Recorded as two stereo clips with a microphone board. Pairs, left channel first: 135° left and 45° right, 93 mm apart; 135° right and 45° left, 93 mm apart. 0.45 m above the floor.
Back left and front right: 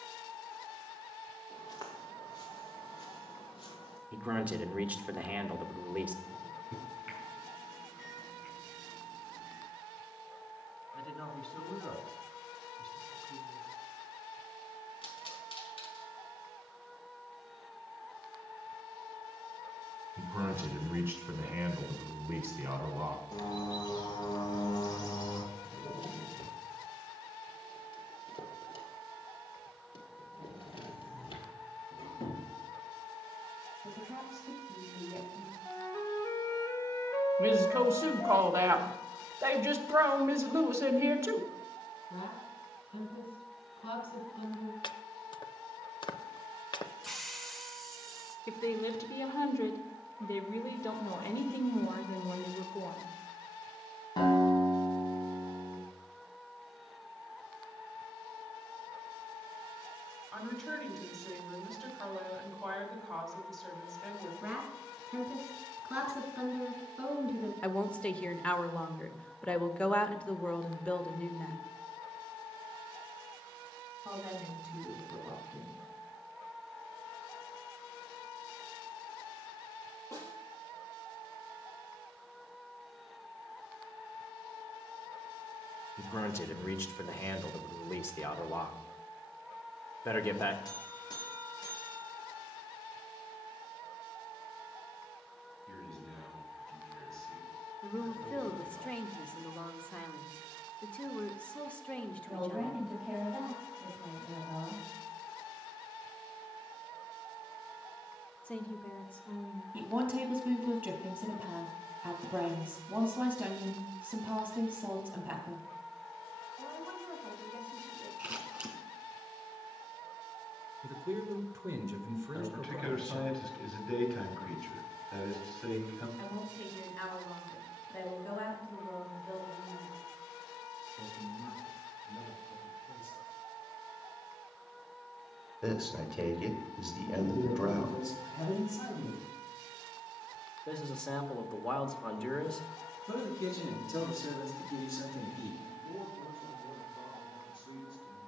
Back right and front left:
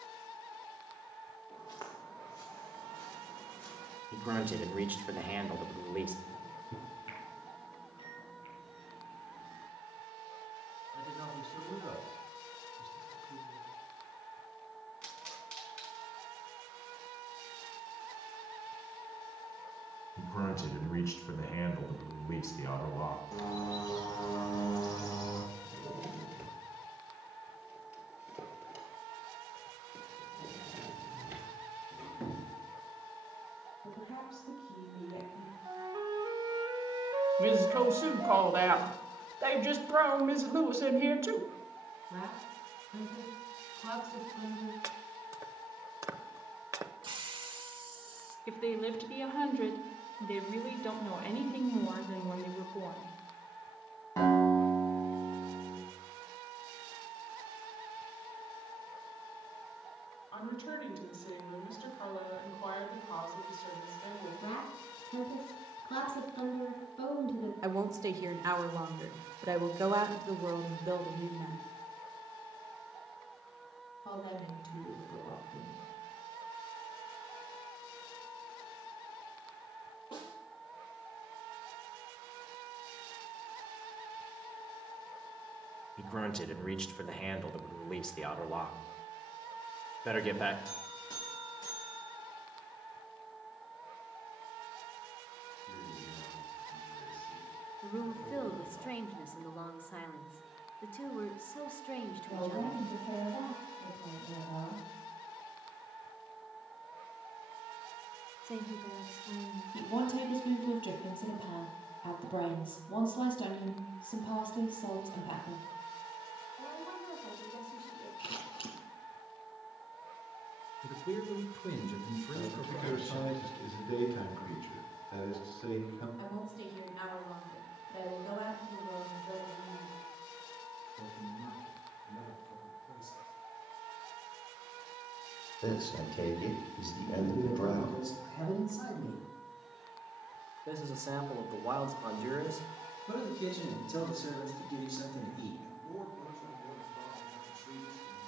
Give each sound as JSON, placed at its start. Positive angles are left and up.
{"t": 1.5, "sound": "footsteps", "azimuth_deg": 180, "distance_m": 3.0}
{"t": 4.1, "sound": "a man speaking", "azimuth_deg": 5, "distance_m": 0.9}
{"t": 6.2, "sound": "a microwave", "azimuth_deg": -135, "distance_m": 4.5}
{"t": 10.9, "sound": "a woman speaking", "azimuth_deg": 60, "distance_m": 1.5}
{"t": 15.0, "sound": "a pop", "azimuth_deg": 145, "distance_m": 5.0}
{"t": 20.2, "sound": "a man speaking", "azimuth_deg": -100, "distance_m": 1.7}
{"t": 23.3, "sound": "a bird", "azimuth_deg": 175, "distance_m": 1.9}
{"t": 25.6, "sound": "a drawer", "azimuth_deg": 120, "distance_m": 2.5}
{"t": 31.9, "sound": "a squeak", "azimuth_deg": 135, "distance_m": 2.5}
{"t": 33.8, "sound": "a woman speaking", "azimuth_deg": -125, "distance_m": 2.5}
{"t": 35.6, "sound": "a flute", "azimuth_deg": 85, "distance_m": 1.5}
{"t": 37.4, "sound": "a woman speaking", "azimuth_deg": 0, "distance_m": 1.1}
{"t": 42.1, "sound": "a woman speaking", "azimuth_deg": 130, "distance_m": 5.0}
{"t": 44.8, "sound": "chopping", "azimuth_deg": 100, "distance_m": 0.5}
{"t": 47.0, "sound": "a hiss", "azimuth_deg": 45, "distance_m": 0.9}
{"t": 48.5, "sound": "a woman speaking", "azimuth_deg": 165, "distance_m": 1.1}
{"t": 54.2, "sound": "a guitar", "azimuth_deg": 170, "distance_m": 3.5}
{"t": 60.3, "sound": "a woman speaking", "azimuth_deg": -140, "distance_m": 3.0}
{"t": 64.4, "sound": "a woman speaking", "azimuth_deg": -120, "distance_m": 4.0}
{"t": 67.6, "sound": "a woman speaking", "azimuth_deg": 65, "distance_m": 0.9}
{"t": 74.0, "sound": "a woman speaking", "azimuth_deg": -115, "distance_m": 2.5}
{"t": 80.1, "sound": "a snare drum", "azimuth_deg": -165, "distance_m": 7.0}
{"t": 86.0, "sound": "a man speaking", "azimuth_deg": 155, "distance_m": 0.9}
{"t": 90.7, "sound": "a buzzer", "azimuth_deg": 180, "distance_m": 5.0}
{"t": 95.7, "sound": "a man speaking", "azimuth_deg": -140, "distance_m": 5.5}
{"t": 97.8, "sound": "a woman speaking", "azimuth_deg": -170, "distance_m": 1.0}
{"t": 102.3, "sound": "a woman speaking", "azimuth_deg": -130, "distance_m": 3.0}
{"t": 108.4, "sound": "a woman speaking", "azimuth_deg": 105, "distance_m": 0.7}
{"t": 109.7, "sound": "a woman speaking", "azimuth_deg": -115, "distance_m": 3.5}
{"t": 116.6, "sound": "a woman speaking", "azimuth_deg": -155, "distance_m": 2.5}
{"t": 118.2, "sound": "scissors", "azimuth_deg": -120, "distance_m": 3.0}
{"t": 120.8, "sound": "a man speaking", "azimuth_deg": -90, "distance_m": 1.5}
{"t": 122.3, "sound": "a man speaking", "azimuth_deg": -140, "distance_m": 3.0}
{"t": 126.2, "sound": "a woman speaking", "azimuth_deg": -155, "distance_m": 3.5}
{"t": 131.0, "sound": "a man speaking", "azimuth_deg": -160, "distance_m": 5.5}
{"t": 135.6, "sound": "a man speaking", "azimuth_deg": -125, "distance_m": 1.9}
{"t": 137.1, "sound": "a man speaking", "azimuth_deg": 180, "distance_m": 2.5}
{"t": 140.7, "sound": "a man speaking", "azimuth_deg": 60, "distance_m": 1.2}
{"t": 143.1, "sound": "a man speaking", "azimuth_deg": -170, "distance_m": 5.5}
{"t": 145.6, "sound": "a man speaking", "azimuth_deg": 150, "distance_m": 5.0}